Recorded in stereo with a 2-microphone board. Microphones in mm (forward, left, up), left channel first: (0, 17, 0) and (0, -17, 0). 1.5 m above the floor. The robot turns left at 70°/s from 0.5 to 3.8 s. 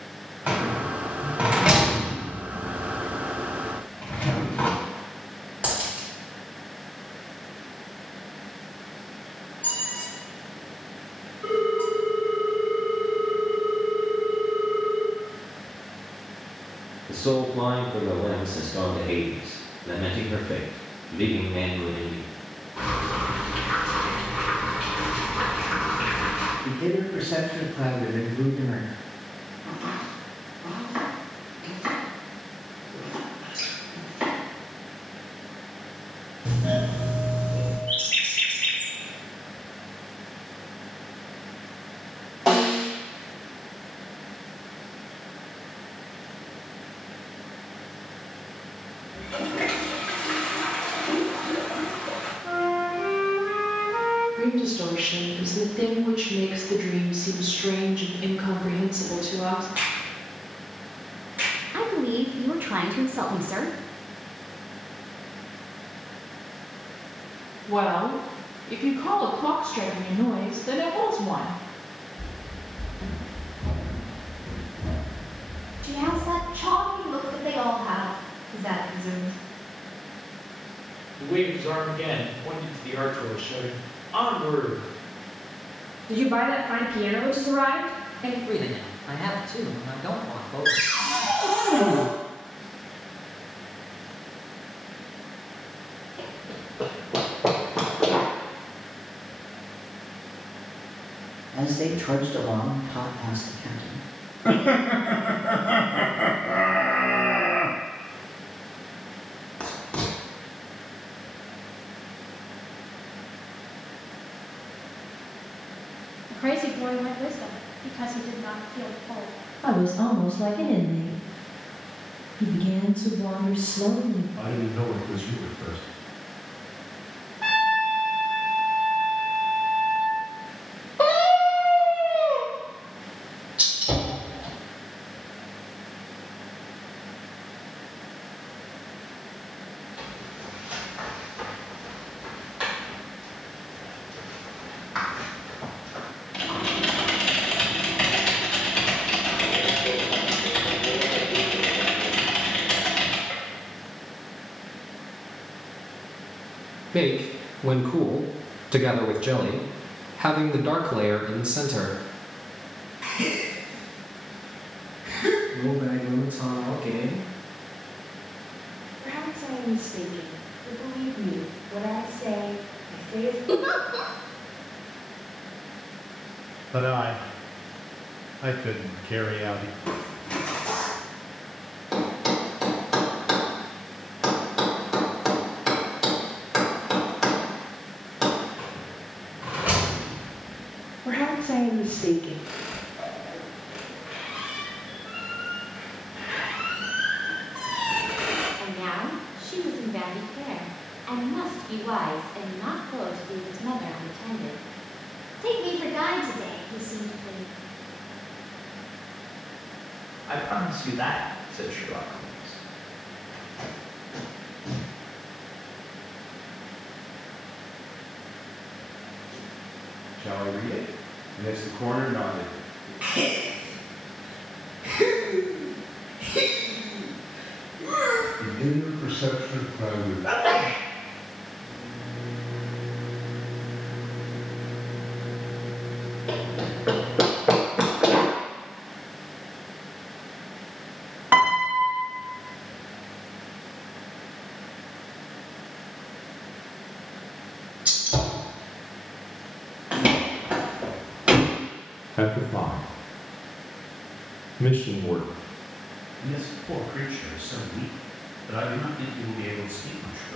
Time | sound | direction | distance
0.5 | a rattle | 75° right (ahead or behind) | 1.0 m
5.6 | a dropped coin | 50° right (ahead or behind) | 1.8 m
9.6 | a squeak | 65° left (ahead or behind) | 0.9 m
11.4 | a ringtone | 55° right (ahead or behind) | 1.9 m
17.1 | a man speaking | 10° right (ahead or behind) | 0.9 m
22.8 | boiling | 20° right (ahead or behind) | 2.5 m
26.6 | a man speaking | 5° right (ahead or behind) | 1.5 m
29.6 | chopping | 35° right (ahead or behind) | 2 m
33.5 | dripping | 15° right (ahead or behind) | 2.5 m
36.5 | a doorbell | 35° right (ahead or behind) | 0.8 m
37.9 | a bird | 60° left (ahead or behind) | 1.0 m
42.5 | a snare drum | 15° right (ahead or behind) | 2 m
49.1 | a toilet flushing | 25° left (ahead or behind) | 0.8 m
52.4 | a flute | 35° right (ahead or behind) | 1.6 m
54.4 | a woman speaking | 25° right (ahead or behind) | 2 m
59.8 | a crack | 60° right (ahead or behind) | 1.3 m
61.7 | a woman speaking | 70° right (ahead or behind) | 0.6 m
67.7 | a woman speaking | 20° left (ahead or behind) | 0.7 m
72.2 | running footsteps | 5° left (ahead or behind) | 2.5 m
75.8 | a woman speaking | 80° right | 1.2 m
81.2 | a man speaking | 5° right (ahead or behind) | 1.8 m
86.1 | a woman speaking | 75° right (ahead or behind) | 0.9 m
88.5 | a man speaking | 20° left (ahead or behind) | 0.9 m
90.7 | a cupboard door | 15° left (ahead or behind) | 1.1 m
96.2 | running footsteps | 35° right (ahead or behind) | 1.8 m
101.5 | a man speaking | 70° right (ahead or behind) | 1.2 m
104.5 | laughter | 50° left (ahead or behind) | 0.6 m
109.6 | writing | 40° left (ahead or behind) | 0.9 m
116.3 | a woman speaking | 5° left (ahead or behind) | 1.1 m
119.6 | a woman speaking | 40° left (ahead or behind) | 1.1 m
124.4 | a man speaking | 30° right (ahead or behind) | 1.1 m
127.4 | a trumpet | 5° left (ahead or behind) | 1.3 m
131.0 | a scream | 60° left (ahead or behind) | 1.0 m
133.6 | a gunshot | 40° right (ahead or behind) | 1.4 m
140.0 | footsteps | 40° right (ahead or behind) | 1.9 m
146.3 | typing on a keyboard | 20° left (ahead or behind) | 1.0 m
153.3 | a gunshot | 65° left (ahead or behind) | 0.9 m
156.9 | a man speaking | 35° right (ahead or behind) | 0.8 m
163.0 | a gasp | 20° right (ahead or behind) | 1.7 m
165.5 | a man speaking | 55° right (ahead or behind) | 1.2 m
169.0 | a woman speaking | 85° right | 1.4 m
173.5 | a giggle | 10° right (ahead or behind) | 0.5 m
176.7 | a man speaking | 45° right (ahead or behind) | 0.6 m
179.8 | crushing | 30° left (ahead or behind) | 0.8 m
181.9 | a thud | centre (ahead or behind) | 1.1 m
188.6 | a rattle | 55° right (ahead or behind) | 1.8 m
191.1 | a woman speaking | 40° left (ahead or behind) | 0.9 m
192.4 | a squeak | 20° right (ahead or behind) | 1.3 m
198.6 | a woman speaking | 10° right (ahead or behind) | 1.0 m
205.4 | a woman speaking | 30° right (ahead or behind) | 0.9 m
210.3 | a man speaking | 20° right (ahead or behind) | 2.5 m
213.3 | tape being pulled | 5° left (ahead or behind) | 1.2 m
220.2 | a man speaking | 45° right (ahead or behind) | 0.7 m
223.0 | a gasp | 45° right (ahead or behind) | 1.2 m
228.4 | a man speaking | 20° right (ahead or behind) | 1.6 m
230.2 | a sneeze | 15° right (ahead or behind) | 1.6 m
231.6 | a microwave | 35° right (ahead or behind) | 1.6 m
236.3 | running footsteps | 20° left (ahead or behind) | 1.5 m
241.3 | a piano | 75° right (ahead or behind) | 0.7 m
247.8 | a gunshot | 45° right (ahead or behind) | 1.7 m
249.9 | a door slam | 45° right (ahead or behind) | 1.0 m
252.2 | a man speaking | 60° left (ahead or behind) | 0.7 m
256.2 | a man speaking | 70° right (ahead or behind) | 1.2 m